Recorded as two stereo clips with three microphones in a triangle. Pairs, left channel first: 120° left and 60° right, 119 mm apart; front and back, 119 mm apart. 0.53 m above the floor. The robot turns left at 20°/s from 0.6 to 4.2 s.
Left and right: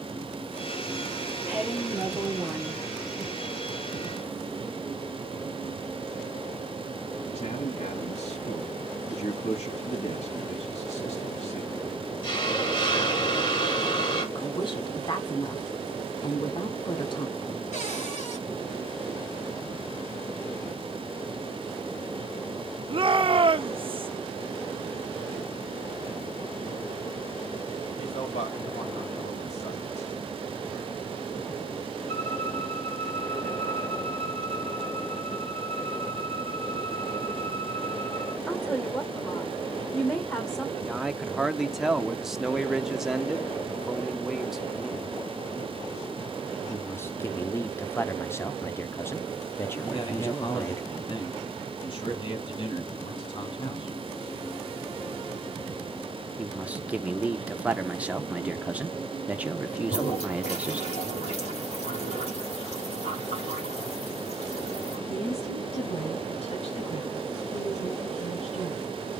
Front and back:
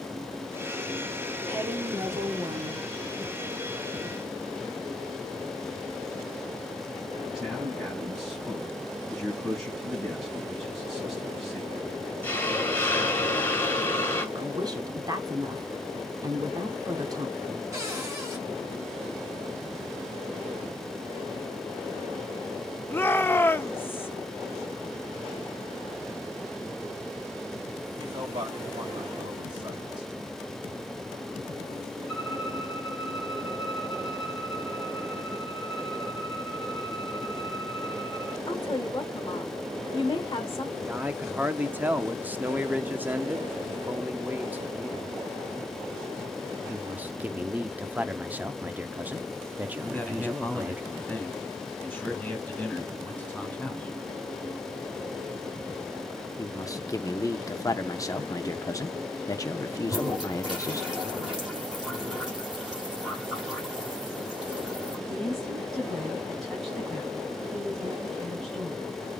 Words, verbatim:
Heading level one. Town Adams School. As you approach up to the desk, you just assist the secret. I wish it, that's enough. And without further time. Lance! He fell back in one hand on the side. I'll tell you what, Mom. You may have something. The eye could hardly tell where the snowy ridges ended and the foaming waves began. You must give me leave to flatter myself, my dear cousin, that you're having a holiday. Shortly after dinner, went to Tom's house. You must give me leave to flatter myself, my dear cousin, that your refusal of my addresses. The instant the blade touched the ground, it was never cast joy.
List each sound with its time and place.
1.5 s a woman speaking: 120° right, 1.3 m; by 2.9 s 150° right, 1.3 m
7.3 s a man speaking: 90° left, 6.5 m
12.2 s a hiss: 75° left, 2.5 m
14.3 s a woman speaking: 140° left, 1.6 m
17.7 s a cupboard door: 115° left, 5 m
22.9 s a shout: 65° right, 0.9 m
28.0 s a man speaking: 130° left, 2.5 m
32.1 s a violin: 90° left, 3.5 m
38.5 s a woman speaking: 55° left, 1.7 m
40.8 s a man speaking: 140° right, 0.8 m
46.7 s a man speaking: 135° left, 0.6 m
49.8 s a man speaking: 80° left, 3.5 m
56.4 s a man speaking: 5° left, 0.9 m
59.8 s a toilet flushing: 95° left, 7 m
65.1 s a woman speaking: 90° left, 4.5 m